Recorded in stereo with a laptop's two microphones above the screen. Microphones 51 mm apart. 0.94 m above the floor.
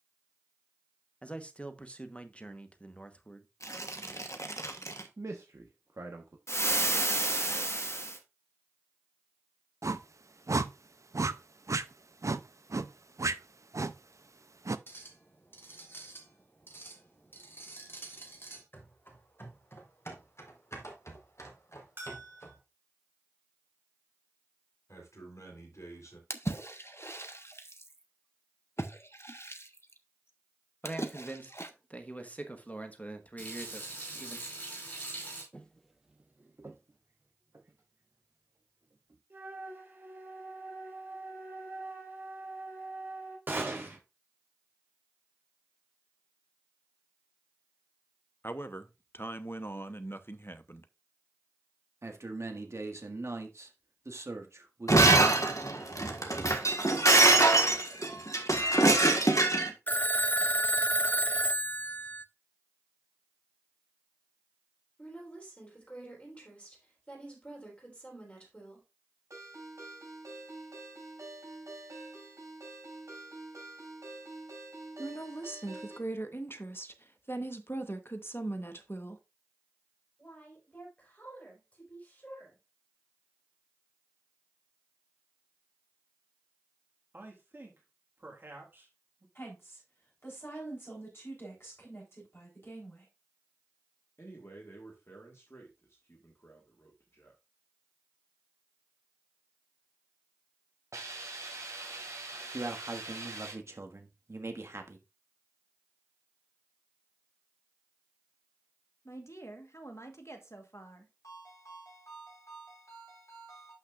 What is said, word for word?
as I still pursued my journey to the northward. Mystery, cried Uncle. After many days. But I am convinced that he was sick of Florence within three years of even... However, time went on and nothing happened. After many days and nights, the search was... Renaud listened with greater interest than his brother could summon at will. Renaud listened with greater interest than his brother could summon at will. Why, their color, to be sure. I think, perhaps... Hence, the silence on the two decks connected by the gangway. Anyway, they were fair and straight, this Cuban Crowther wrote to Jeff. You have a husband and lovely children. You may be happy. My dear, how am I to get so far?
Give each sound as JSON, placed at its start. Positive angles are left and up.
{"t": 1.2, "sound": "a man speaking", "side_deg": 25, "distance_m": 1.1}
{"t": 3.6, "sound": "tearing paper", "side_deg": 70, "distance_m": 1.1}
{"t": 5.2, "sound": "a man speaking", "side_deg": -75, "distance_m": 1.1}
{"t": 6.5, "sound": "frying", "side_deg": 60, "distance_m": 1.3}
{"t": 9.8, "sound": "a whoosh", "side_deg": -75, "distance_m": 0.5}
{"t": 14.9, "sound": "a clink", "side_deg": 45, "distance_m": 1.3}
{"t": 18.7, "sound": "running footsteps", "side_deg": 40, "distance_m": 3.0}
{"t": 22.0, "sound": "a bell", "side_deg": -40, "distance_m": 2.0}
{"t": 24.9, "sound": "a man speaking", "side_deg": 70, "distance_m": 3.5}
{"t": 26.3, "sound": "a splash", "side_deg": 55, "distance_m": 0.9}
{"t": 30.8, "sound": "a man speaking", "side_deg": 25, "distance_m": 1.1}
{"t": 33.4, "sound": "a running tap", "side_deg": 30, "distance_m": 5.0}
{"t": 35.5, "sound": "footsteps", "side_deg": 25, "distance_m": 1.3}
{"t": 39.3, "sound": "a flute", "side_deg": -50, "distance_m": 3.0}
{"t": 43.5, "sound": "a gunshot", "side_deg": -40, "distance_m": 3.5}
{"t": 48.4, "sound": "a man speaking", "side_deg": 45, "distance_m": 0.8}
{"t": 52.0, "sound": "a man speaking", "side_deg": -65, "distance_m": 1.6}
{"t": 54.9, "sound": "breaking glass", "side_deg": 90, "distance_m": 1.5}
{"t": 59.9, "sound": "a phone ringing", "side_deg": 35, "distance_m": 0.6}
{"t": 65.0, "sound": "a woman speaking", "side_deg": 25, "distance_m": 3.0}
{"t": 69.3, "sound": "a ringtone", "side_deg": -80, "distance_m": 6.0}
{"t": 75.0, "sound": "a woman speaking", "side_deg": 45, "distance_m": 1.0}
{"t": 80.2, "sound": "a woman speaking", "side_deg": 30, "distance_m": 4.5}
{"t": 87.1, "sound": "a man speaking", "side_deg": -45, "distance_m": 1.6}
{"t": 89.3, "sound": "a woman speaking", "side_deg": 50, "distance_m": 4.0}
{"t": 94.2, "sound": "a man speaking", "side_deg": 55, "distance_m": 1.5}
{"t": 100.9, "sound": "a hiss", "side_deg": -80, "distance_m": 2.5}
{"t": 102.5, "sound": "a man speaking", "side_deg": -60, "distance_m": 1.5}
{"t": 109.0, "sound": "a woman speaking", "side_deg": 60, "distance_m": 1.3}
{"t": 111.2, "sound": "a ringtone", "side_deg": 85, "distance_m": 5.5}